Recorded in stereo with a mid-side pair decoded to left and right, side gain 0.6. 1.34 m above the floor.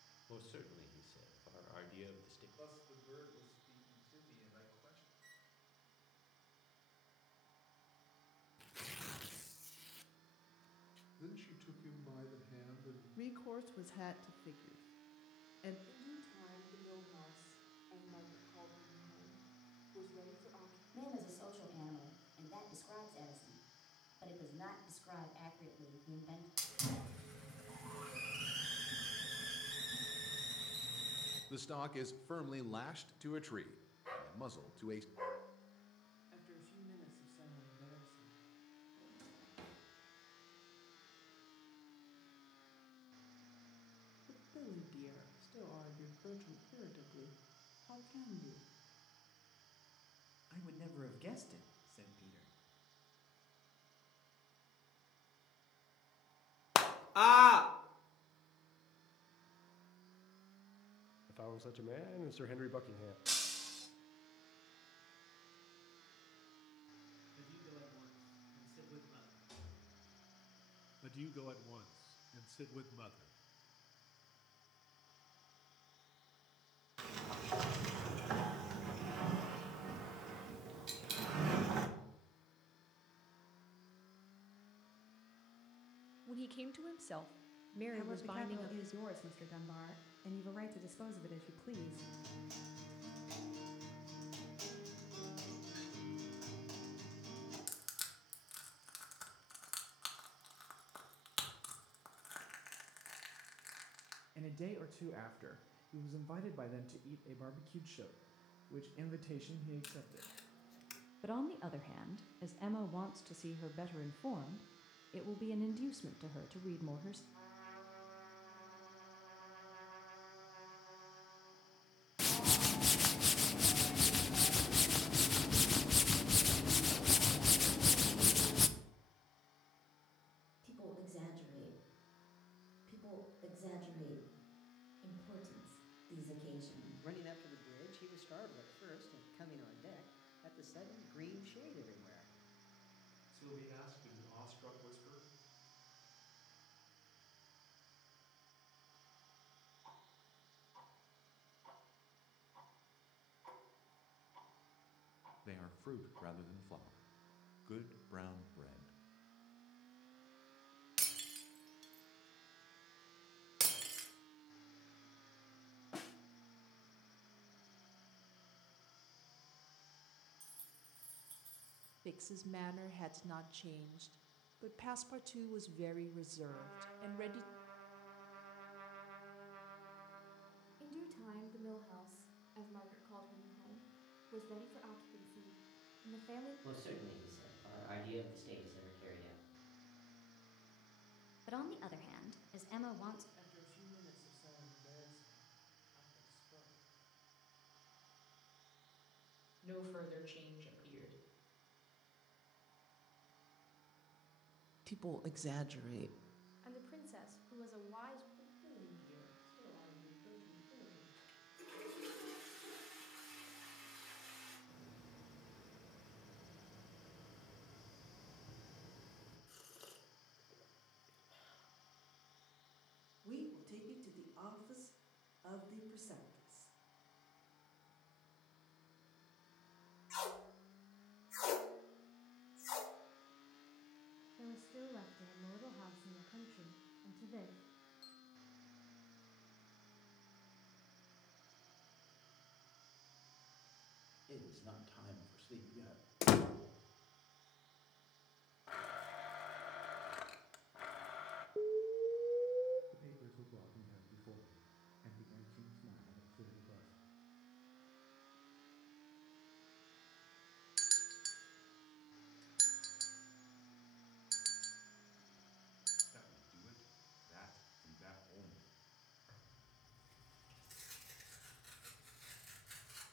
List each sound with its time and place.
0.3 s a man speaking: 60° left, 1.3 m
2.6 s a man speaking: 15° right, 4 m
5.2 s a squeak: 40° right, 1.8 m
8.6 s tearing paper: straight ahead, 0.6 m
11.2 s a man speaking: 10° left, 2.5 m
13.2 s a woman speaking: 55° left, 0.5 m
15.9 s a woman speaking: 5° left, 4 m
20.9 s a woman speaking: 20° left, 3 m
26.6 s a hiss: 45° right, 5 m
31.5 s a man speaking: 15° left, 0.7 m
34.0 s a dog barking: 10° right, 3.5 m
36.3 s a woman speaking: 5° left, 3 m
39.0 s a drawer: 55° right, 1.4 m
44.3 s a woman speaking: 60° left, 1.1 m
50.5 s a man speaking: 15° left, 1.7 m
56.8 s a scream: 55° left, 0.7 m
61.3 s a man speaking: 35° left, 0.6 m
63.2 s breaking glass: 15° right, 1.4 m
67.3 s a man speaking: 50° right, 3.5 m
69.5 s a rattle: 5° right, 4 m
71.0 s a man speaking: 25° left, 0.6 m
77.0 s a sliding door: 50° right, 1.1 m
80.9 s a dropped coin: 55° right, 1.9 m
86.3 s a woman speaking: straight ahead, 0.6 m
87.9 s a woman speaking: 25° left, 0.8 m
91.7 s a guitar: 50° right, 4.5 m
97.7 s crushing: 10° left, 1.5 m
104.3 s a man speaking: 45° right, 0.6 m
109.8 s tape being pulled: 25° left, 1.2 m
111.2 s a woman speaking: straight ahead, 0.5 m
117.3 s a trumpet: 55° right, 3.5 m
122.2 s a whoosh: 25° left, 0.5 m
130.6 s a woman speaking: 15° right, 4.5 m
137.0 s a man speaking: 60° left, 1.1 m
143.3 s a man speaking: 65° right, 3 m
149.8 s ticking: 35° right, 1.8 m
155.4 s a man speaking: 60° left, 0.7 m
161.0 s breaking glass: 40° right, 1.2 m
165.9 s a snare drum: 25° left, 0.6 m
170.4 s keys jangling: 65° right, 3 m
172.1 s a woman speaking: 70° right, 0.5 m
176.5 s a trumpet: 60° right, 1.7 m
180.8 s a woman speaking: 30° right, 1.7 m
186.6 s a man speaking: 70° right, 2.5 m
191.5 s a woman speaking: 70° left, 0.8 m
193.3 s a woman speaking: 15° right, 4 m
199.6 s a woman speaking: 5° right, 4 m
204.9 s a woman speaking: 25° right, 0.6 m
206.6 s a woman speaking: straight ahead, 1.3 m
208.4 s a woman speaking: 65° right, 4.5 m
211.2 s a toilet flushing: 30° right, 5 m
214.7 s a hiss: 25° right, 2.5 m
219.5 s a gasp: 30° left, 1.7 m
223.2 s a woman speaking: 55° right, 2 m
230.1 s tape being pulled: 65° left, 1.3 m
234.4 s a woman speaking: straight ahead, 1.1 m
238.0 s a bell: 70° left, 1.0 m
244.3 s a man speaking: straight ahead, 3.5 m
246.2 s a door slam: 65° left, 0.5 m
248.7 s a blender: 45° left, 0.9 m
251.6 s an explosion: 10° right, 0.5 m
252.9 s a man speaking: 65° right, 1.1 m
260.8 s a bell: 35° right, 0.6 m
266.1 s a man speaking: 10° right, 2.5 m
269.3 s tearing paper: 20° right, 4.5 m